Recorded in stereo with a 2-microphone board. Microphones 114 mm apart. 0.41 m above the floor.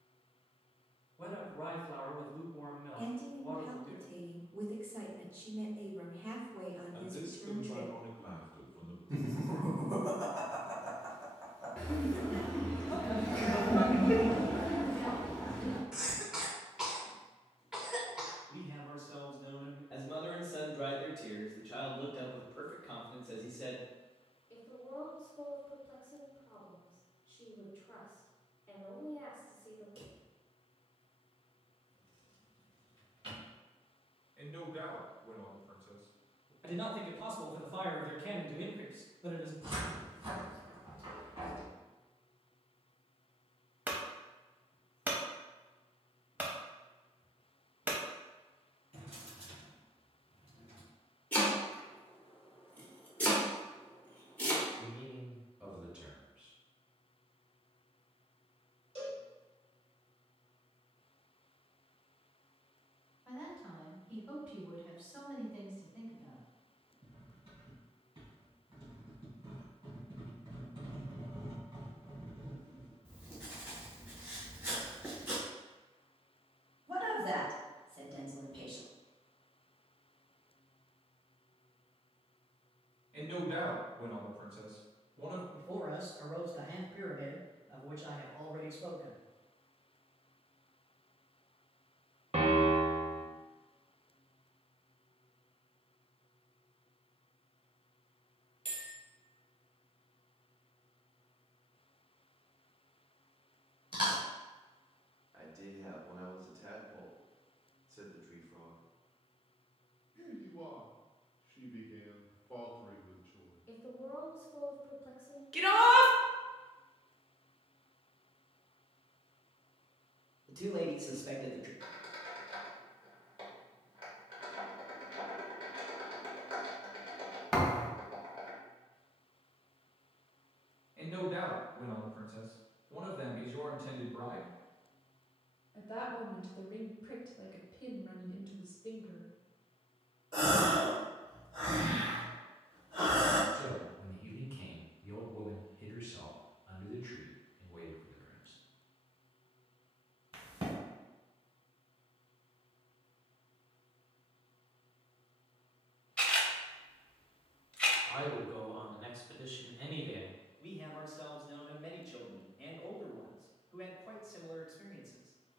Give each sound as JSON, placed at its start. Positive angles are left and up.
{"t": 1.2, "sound": "a man speaking", "side_deg": 20, "distance_m": 1.1}
{"t": 3.0, "sound": "a woman speaking", "side_deg": -20, "distance_m": 0.9}
{"t": 6.9, "sound": "a man speaking", "side_deg": 15, "distance_m": 1.1}
{"t": 9.1, "sound": "laughter", "side_deg": -30, "distance_m": 1.1}
{"t": 11.8, "sound": "laughter", "side_deg": 10, "distance_m": 0.8}
{"t": 15.9, "sound": "a cough", "side_deg": -5, "distance_m": 1.0}
{"t": 18.5, "sound": "a man speaking", "side_deg": -25, "distance_m": 1.2}
{"t": 19.9, "sound": "a man speaking", "side_deg": 5, "distance_m": 1.3}
{"t": 24.5, "sound": "a woman speaking", "side_deg": 20, "distance_m": 1.6}
{"t": 29.9, "sound": "a drawer", "side_deg": -55, "distance_m": 1.2}
{"t": 34.4, "sound": "a man speaking", "side_deg": -20, "distance_m": 1.0}
{"t": 36.6, "sound": "a man speaking", "side_deg": -25, "distance_m": 1.8}
{"t": 39.6, "sound": "a cupboard door", "side_deg": -50, "distance_m": 1.7}
{"t": 43.9, "sound": "a clunk", "side_deg": -15, "distance_m": 0.6}
{"t": 48.9, "sound": "a drawer", "side_deg": -75, "distance_m": 1.8}
{"t": 51.3, "sound": "chopping", "side_deg": 15, "distance_m": 0.8}
{"t": 54.8, "sound": "a man speaking", "side_deg": -10, "distance_m": 1.4}
{"t": 59.0, "sound": "a cowbell", "side_deg": -65, "distance_m": 1.2}
{"t": 63.2, "sound": "a woman speaking", "side_deg": -10, "distance_m": 1.9}
{"t": 67.0, "sound": "cutlery clinking", "side_deg": -55, "distance_m": 1.9}
{"t": 73.0, "sound": "writing", "side_deg": -20, "distance_m": 1.2}
{"t": 76.9, "sound": "a woman speaking", "side_deg": -55, "distance_m": 2.0}
{"t": 83.1, "sound": "a man speaking", "side_deg": -65, "distance_m": 2.0}
{"t": 85.5, "sound": "a man speaking", "side_deg": -25, "distance_m": 1.2}
{"t": 92.3, "sound": "a piano", "side_deg": -70, "distance_m": 0.7}
{"t": 98.7, "sound": "a bell", "side_deg": -45, "distance_m": 1.1}
{"t": 103.9, "sound": "chewing", "side_deg": -45, "distance_m": 1.1}
{"t": 105.3, "sound": "a man speaking", "side_deg": -30, "distance_m": 0.9}
{"t": 110.2, "sound": "a man speaking", "side_deg": 15, "distance_m": 1.1}
{"t": 113.7, "sound": "a woman speaking", "side_deg": 20, "distance_m": 0.9}
{"t": 115.5, "sound": "a shout", "side_deg": 0, "distance_m": 0.8}
{"t": 120.5, "sound": "a man speaking", "side_deg": -35, "distance_m": 0.9}
{"t": 121.8, "sound": "a squeak", "side_deg": -45, "distance_m": 0.8}
{"t": 127.5, "sound": "a thud", "side_deg": 0, "distance_m": 0.9}
{"t": 131.0, "sound": "a man speaking", "side_deg": -20, "distance_m": 1.1}
{"t": 135.7, "sound": "a woman speaking", "side_deg": 40, "distance_m": 1.1}
{"t": 140.3, "sound": "a gasp", "side_deg": -45, "distance_m": 1.3}
{"t": 143.5, "sound": "a man speaking", "side_deg": 20, "distance_m": 1.1}
{"t": 150.3, "sound": "a crack", "side_deg": -55, "distance_m": 1.1}
{"t": 156.2, "sound": "a camera shutter", "side_deg": 10, "distance_m": 0.5}
{"t": 158.1, "sound": "a man speaking", "side_deg": -25, "distance_m": 1.2}
{"t": 160.6, "sound": "a man speaking", "side_deg": -5, "distance_m": 1.4}